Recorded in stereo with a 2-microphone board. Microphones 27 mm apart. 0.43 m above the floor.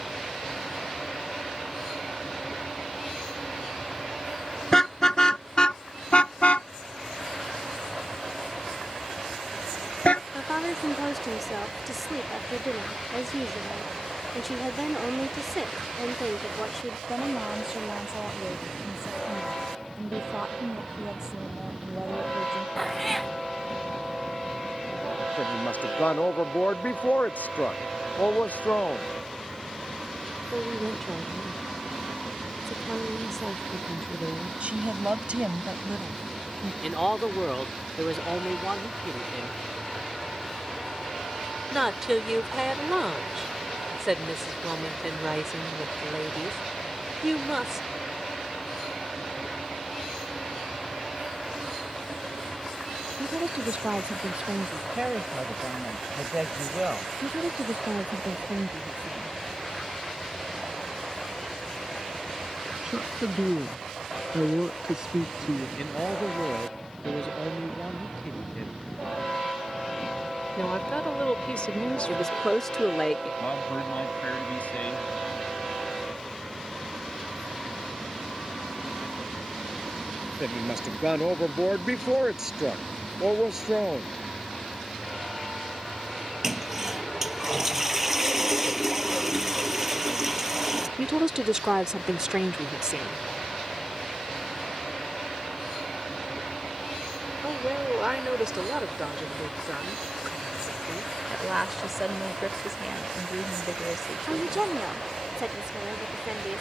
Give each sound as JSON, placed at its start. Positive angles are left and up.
{"t": 4.7, "sound": "a car horn", "side_deg": 20}
{"t": 10.3, "sound": "a woman speaking", "side_deg": 0}
{"t": 17.1, "sound": "a woman speaking", "side_deg": -20}
{"t": 22.8, "sound": "a cat meowing", "side_deg": 5}
{"t": 25.4, "sound": "a woman speaking", "side_deg": 80}
{"t": 30.5, "sound": "a woman speaking", "side_deg": 10}
{"t": 34.6, "sound": "a woman speaking", "side_deg": -50}
{"t": 36.8, "sound": "a man speaking", "side_deg": 10}
{"t": 41.7, "sound": "a woman speaking", "side_deg": -15}
{"t": 53.2, "sound": "a woman speaking", "side_deg": -45}
{"t": 54.9, "sound": "a woman speaking", "side_deg": -25}
{"t": 57.2, "sound": "a woman speaking", "side_deg": -75}
{"t": 62.8, "sound": "a woman speaking", "side_deg": -25}
{"t": 65.8, "sound": "a man speaking", "side_deg": 35}
{"t": 70.6, "sound": "a woman speaking", "side_deg": 45}
{"t": 72.1, "sound": "a woman speaking", "side_deg": 20}
{"t": 73.4, "sound": "a man speaking", "side_deg": 70}
{"t": 80.4, "sound": "a woman speaking", "side_deg": -15}
{"t": 86.4, "sound": "a toilet flushing", "side_deg": -15}
{"t": 91.0, "sound": "a woman speaking", "side_deg": -25}
{"t": 97.4, "sound": "a woman speaking", "side_deg": -25}
{"t": 101.3, "sound": "a woman speaking", "side_deg": -10}
{"t": 104.3, "sound": "a woman speaking", "side_deg": -30}